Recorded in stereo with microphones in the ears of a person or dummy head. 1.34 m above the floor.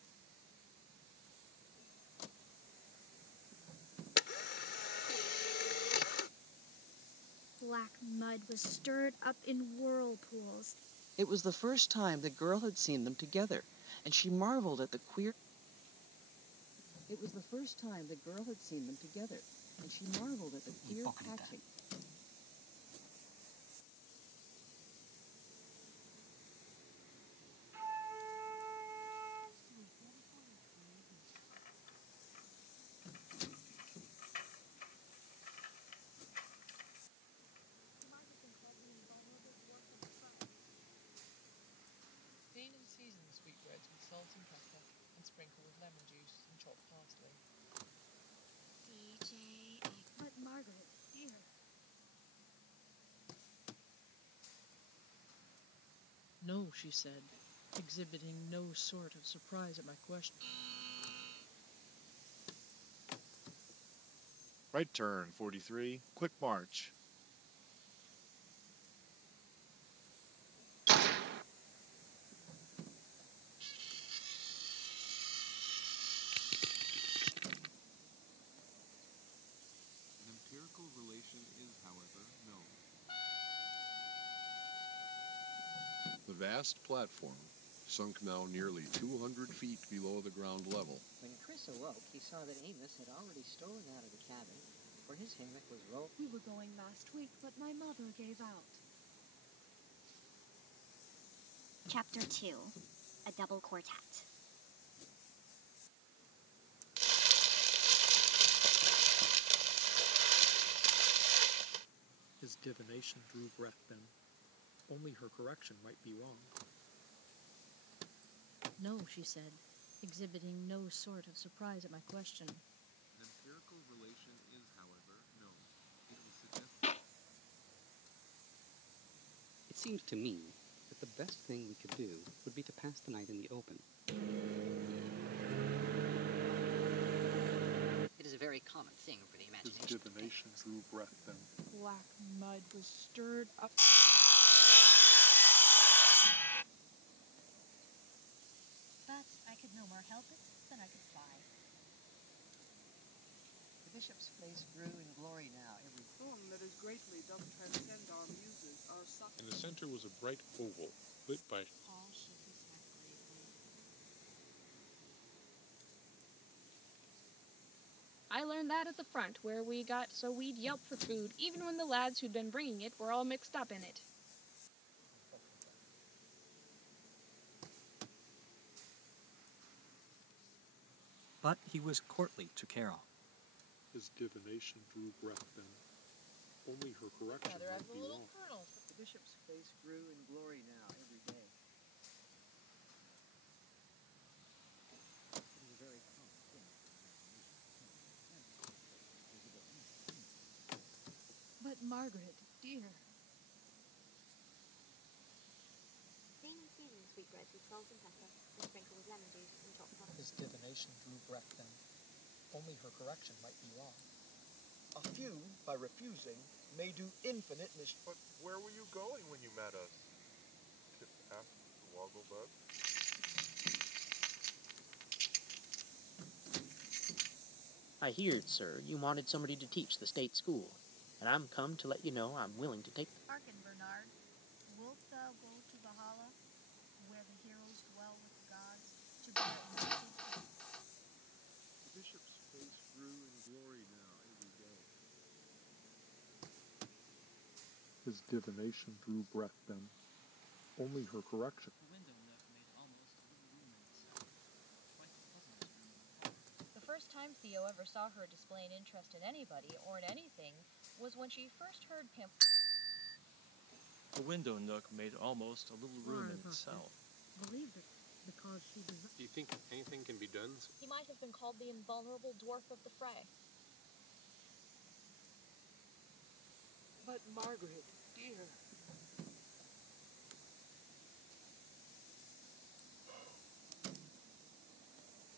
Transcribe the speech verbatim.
Black mud was stirred up in whirlpools. It was the first time the girl had seen them together, and she marveled at the queer... It was the first time the girl had seen them together, and she marveled at the queer patching. Clean and season the sweetbreads with salt and pepper, and sprinkle with lemon juice and chopped parsley. D J, let Margaret here. No, she said, exhibiting no sort of surprise at my question. Right turn, forty-three. Quick march. An empirical relation is, however, known. The vast platform, sunk now nearly two hundred feet below the ground level. When Chris awoke, he saw that Amos had already stolen out of the cabin, for his hammock was rolled. We were going last week, but my mother gave out. Chapter two. A Double Quartet. His divination drew breath then. Only her correction might be wrong. No, she said, exhibiting no sort of surprise at my question. An empirical relation is, however, known. It was suggested. It seems to me that the best thing we could do would be to pass the night in the open. It is a very common thing for the imagination. His divination drew breath then. Black mud was stirred up. But I could no more help it than I could fly. The bishop's face grew in glory now. Every form that is greatly doth transcend our muses, our sup. In the center was a bright oval, lit by... Paul shook his head gravely. I learned that at the front, where we got so we'd yelp for food, even when the lads who'd been bringing it were all mixed up in it. But he was courtly to Carol. His divination drew breath then. Only her correction Rather, might be wrong. Colonel. The bishop's face grew in glory now every day. It is a very common thing for the imagination to paint and contemplate invisible things. But Margaret, dear. Clean and season the sweetbreads with salt and pepper, and sprinkle with lemon juice and chopped parsley. His divination drew breath then. Only her correction might be wrong. A few, by refusing, may do infinite mis- But where were you going when you met us? Tip asked the Wogglebug. I heard, sir, you wanted somebody to teach the state school, and I'm come to let you know I'm willing to take the... Hearken, Bernard. Wilt thou go to Valhalla, where the heroes dwell with the gods, to bear a message to the... The bishop's face grew in glory now every day. His divination drew breath then. Only her correction. The window nook made almost a little room in itself. Quite the pleasantest room in the farm. The first time Theo ever saw her display an interest in anybody or in anything was when she first heard Pimp... The window nook made almost a little room well, in itself. Believed it, because she does. Do you think anything can be done? He might have been called the invulnerable dwarf of the fray. But Margaret, dear.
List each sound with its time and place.
4.2 s a camera shutter: 60° left (ahead or behind)
7.6 s a woman speaking: 60° left (ahead or behind)
11.2 s a woman speaking: 20° right (ahead or behind)
17.1 s a woman speaking: 20° left (ahead or behind)
20.8 s a man speaking: 90° right
27.7 s a flute: 15° right (ahead or behind)
29.7 s a woman speaking: 50° right (ahead or behind)
31.4 s keys jangling: 50° left (ahead or behind)
38.0 s a woman speaking: 65° left (ahead or behind)
42.5 s a woman speaking: 45° left (ahead or behind)
48.8 s a woman speaking: 5° right (ahead or behind)
50.2 s a woman speaking: 65° left (ahead or behind)
56.4 s a woman speaking: 70° left (ahead or behind)
60.4 s a buzzer: 85° right
64.7 s a man speaking: centre (ahead or behind)
70.9 s a gunshot: 60° right (ahead or behind)
73.6 s cutlery clinking: 35° right (ahead or behind)
76.3 s crushing: 30° right (ahead or behind)
80.2 s a man speaking: 20° right (ahead or behind)
83.1 s a trumpet: 25° left (ahead or behind)
86.3 s a man speaking: 65° right (ahead or behind)
91.2 s a man speaking: 25° right (ahead or behind)
96.2 s a woman speaking: 65° right (ahead or behind)
101.9 s a woman speaking: 70° right (ahead or behind)
107.0 s crumpling: 40° right (ahead or behind)
112.4 s a man speaking: 75° left (ahead or behind)
118.8 s a woman speaking: 75° right (ahead or behind)
123.1 s a man speaking: 80° left
126.8 s a clap: 40° left (ahead or behind)
129.7 s a man speaking: 35° right (ahead or behind)
134.1 s a microwave: 50° right (ahead or behind)
138.2 s a man speaking: 65° right (ahead or behind)
139.6 s a man speaking: 10° right (ahead or behind)
141.7 s a woman speaking: 40° right (ahead or behind)
143.8 s sawing: 10° left (ahead or behind)
149.1 s a woman speaking: 45° right (ahead or behind)
153.8 s a man speaking: 20° right (ahead or behind)
156.2 s a woman speaking: 60° left (ahead or behind)
159.4 s a man speaking: 30° left (ahead or behind)
161.8 s a woman speaking: 35° right (ahead or behind)
168.3 s a woman speaking: centre (ahead or behind)
175.1 s a man speaking: 70° right (ahead or behind)
181.4 s a man speaking: 80° right
183.9 s a man speaking: 55° left (ahead or behind)
187.3 s a woman speaking: 30° left (ahead or behind)
188.9 s a man speaking: 70° right (ahead or behind)
195.5 s a man speaking: 10° left (ahead or behind)
201.6 s a woman speaking: 55° right (ahead or behind)
206.4 s a woman speaking: 15° left (ahead or behind)
210.2 s a man speaking: 25° left (ahead or behind)
214.9 s a man speaking: 15° right (ahead or behind)
218.1 s a man speaking: 15° right (ahead or behind)
222.7 s keys jangling: 55° right (ahead or behind)
228.0 s a man speaking: 25° left (ahead or behind)
233.3 s a woman speaking: 85° right
239.4 s a clap: 5° left (ahead or behind)
241.8 s a man speaking: 15° right (ahead or behind)
248.1 s a man speaking: 20° left (ahead or behind)
251.8 s a man speaking: 60° left (ahead or behind)
256.8 s a woman speaking: 35° right (ahead or behind)
262.4 s a bell: 85° right
264.2 s a man speaking: 65° right (ahead or behind)
266.0 s a man speaking: 80° left
269.2 s a man speaking: 70° right (ahead or behind)
270.8 s a woman speaking: 35° left (ahead or behind)
277.0 s a woman speaking: 40° right (ahead or behind)
283.1 s whispering: 45° right (ahead or behind)